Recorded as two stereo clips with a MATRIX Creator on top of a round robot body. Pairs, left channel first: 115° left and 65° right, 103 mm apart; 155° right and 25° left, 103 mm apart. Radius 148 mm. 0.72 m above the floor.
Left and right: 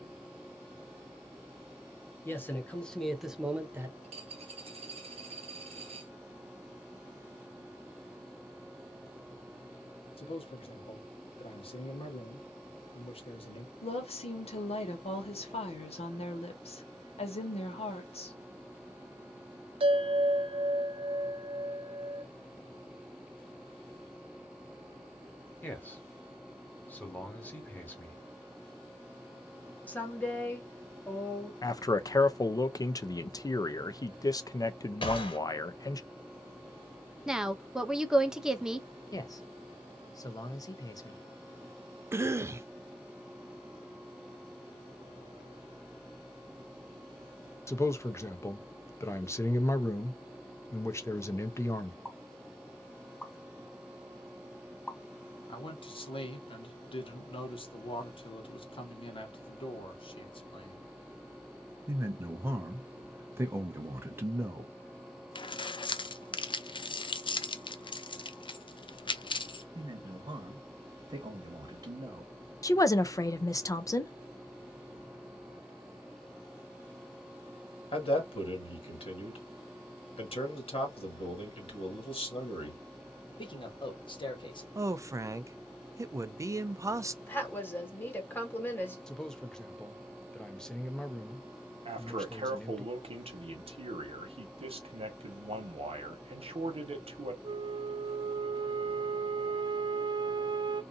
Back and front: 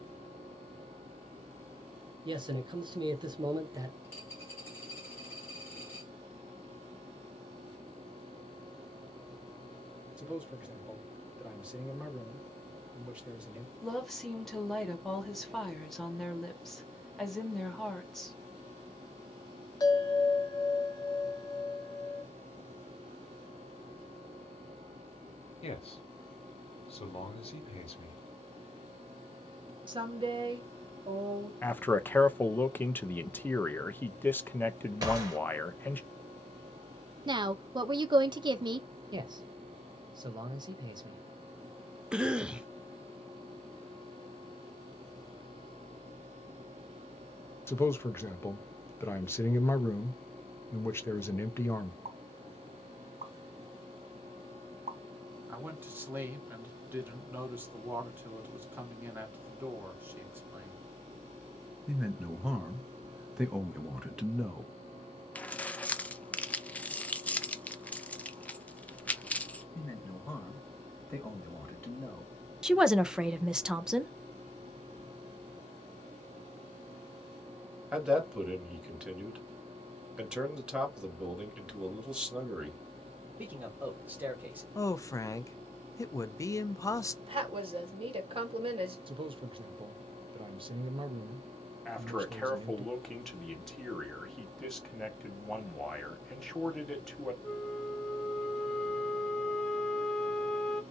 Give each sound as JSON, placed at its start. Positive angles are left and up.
{"t": 2.2, "sound": "a man speaking", "azimuth_deg": 50, "distance_m": 1.2}
{"t": 4.0, "sound": "a dropped coin", "azimuth_deg": -90, "distance_m": 1.0}
{"t": 10.2, "sound": "a man speaking", "azimuth_deg": 100, "distance_m": 1.2}
{"t": 13.8, "sound": "a woman speaking", "azimuth_deg": 115, "distance_m": 1.2}
{"t": 19.8, "sound": "a bell", "azimuth_deg": -100, "distance_m": 0.5}
{"t": 25.6, "sound": "a man speaking", "azimuth_deg": -175, "distance_m": 1.2}
{"t": 29.9, "sound": "a woman speaking", "azimuth_deg": 40, "distance_m": 1.3}
{"t": 31.6, "sound": "a man speaking", "azimuth_deg": 140, "distance_m": 0.6}
{"t": 35.0, "sound": "a gunshot", "azimuth_deg": 75, "distance_m": 1.3}
{"t": 37.3, "sound": "a woman speaking", "azimuth_deg": 15, "distance_m": 0.6}
{"t": 39.1, "sound": "a man speaking", "azimuth_deg": 60, "distance_m": 0.8}
{"t": 42.1, "sound": "a cough", "azimuth_deg": -45, "distance_m": 0.5}
{"t": 47.7, "sound": "a man speaking", "azimuth_deg": 155, "distance_m": 0.7}
{"t": 52.0, "sound": "a pop", "azimuth_deg": 35, "distance_m": 1.6}
{"t": 55.5, "sound": "a man speaking", "azimuth_deg": 90, "distance_m": 1.2}
{"t": 61.9, "sound": "a man speaking", "azimuth_deg": -50, "distance_m": 0.8}
{"t": 65.3, "sound": "keys jangling", "azimuth_deg": 130, "distance_m": 0.5}
{"t": 69.8, "sound": "a man speaking", "azimuth_deg": -85, "distance_m": 1.3}
{"t": 72.6, "sound": "a woman speaking", "azimuth_deg": 100, "distance_m": 0.6}
{"t": 77.9, "sound": "a man speaking", "azimuth_deg": 100, "distance_m": 1.7}
{"t": 83.4, "sound": "a man speaking", "azimuth_deg": 90, "distance_m": 1.4}
{"t": 84.8, "sound": "a man speaking", "azimuth_deg": -115, "distance_m": 0.5}
{"t": 87.2, "sound": "a woman speaking", "azimuth_deg": 40, "distance_m": 1.5}
{"t": 89.1, "sound": "a man speaking", "azimuth_deg": 30, "distance_m": 0.7}
{"t": 91.8, "sound": "a man speaking", "azimuth_deg": -70, "distance_m": 1.2}
{"t": 97.4, "sound": "a flute", "azimuth_deg": -75, "distance_m": 0.5}